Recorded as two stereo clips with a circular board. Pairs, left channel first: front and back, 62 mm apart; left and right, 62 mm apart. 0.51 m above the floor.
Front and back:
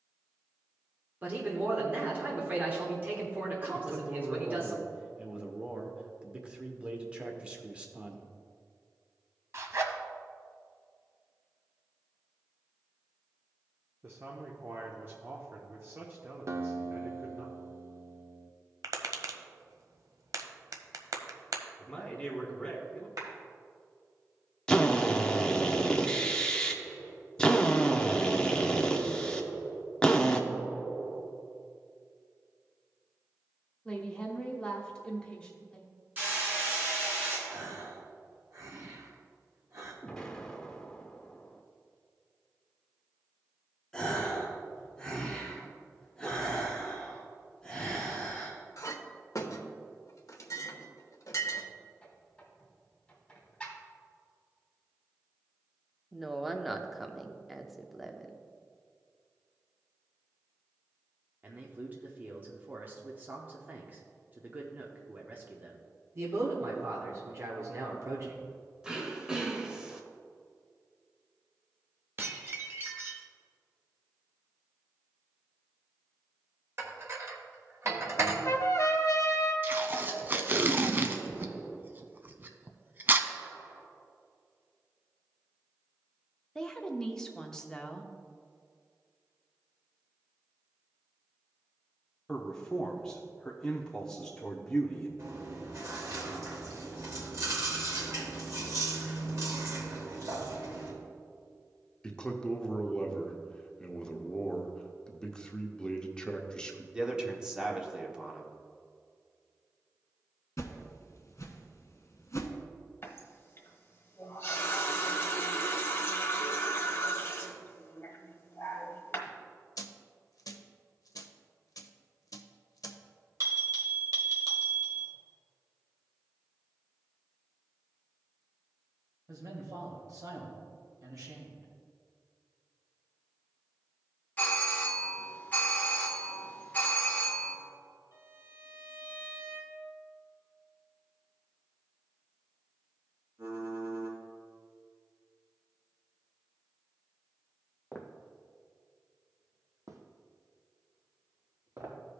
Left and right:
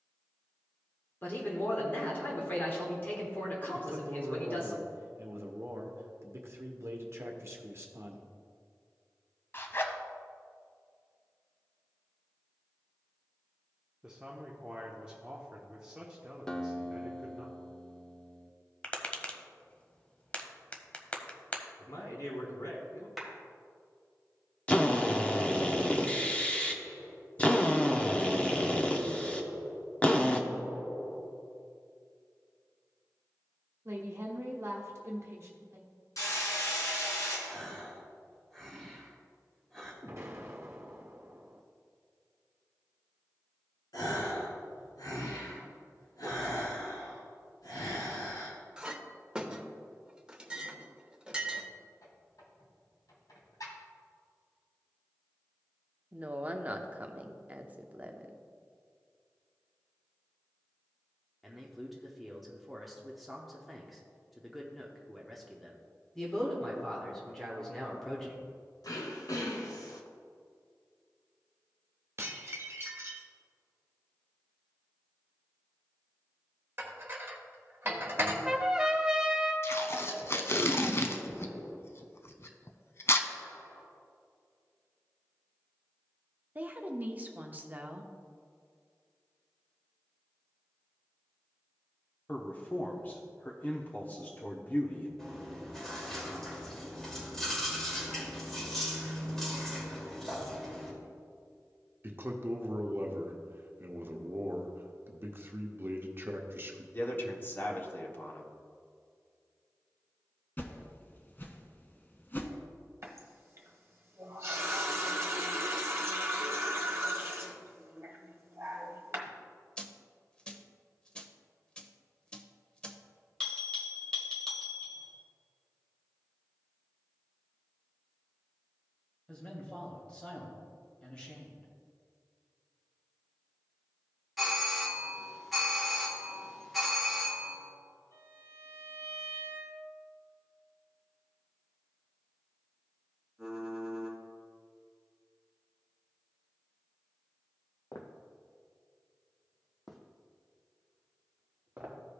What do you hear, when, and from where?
1.2 s a man speaking: 135° left, 1.4 m
3.7 s a man speaking: 115° right, 1.2 m
9.5 s a zipper: 140° left, 0.8 m
14.0 s a man speaking: 160° right, 0.8 m
16.5 s a guitar: 165° left, 0.6 m
18.8 s tapping: 160° left, 0.8 m
21.8 s a man speaking: 75° left, 2.5 m
23.2 s a clap: straight behind, 2 m
24.7 s a drill: 55° left, 0.8 m
33.9 s a woman speaking: 70° right, 1.1 m
36.2 s hammering: 120° left, 2.5 m
37.5 s a gasp: 170° left, 1.9 m
40.0 s an explosion: 75° right, 1.1 m
43.9 s a gasp: 80° left, 3 m
48.8 s a clink: 15° right, 0.8 m
52.0 s a squeak: 75° left, 2.5 m
56.1 s a woman speaking: 90° right, 0.7 m
61.4 s a man speaking: straight behind, 0.8 m
66.2 s a man speaking: 170° left, 1.2 m
68.8 s throat clearing: 105° left, 0.9 m
72.2 s dishes clattering: 135° right, 1.1 m
76.8 s dishes clattering: 140° right, 1.2 m
78.2 s a trumpet: 10° right, 1.8 m
79.6 s tape being pulled: 130° left, 0.7 m
86.5 s a woman speaking: 65° right, 0.8 m
92.3 s a man speaking: 70° left, 0.9 m
95.2 s chewing: 170° left, 2.5 m
102.0 s a man speaking: 70° right, 0.9 m
106.9 s a man speaking: 110° left, 1.2 m
110.6 s a whoosh: 35° left, 1.0 m
113.0 s a running tap: 45° right, 1.2 m
119.8 s a dropped coin: 15° left, 0.7 m
123.4 s a bell: 165° left, 2 m
129.3 s a man speaking: 160° left, 2.5 m
134.4 s a doorbell: straight ahead, 1.3 m
138.1 s a violin: 130° left, 2.5 m
143.4 s typing on a keyboard: 170° right, 2.5 m
147.9 s footsteps: 85° left, 1.3 m; by 152.0 s 155° right, 2.5 m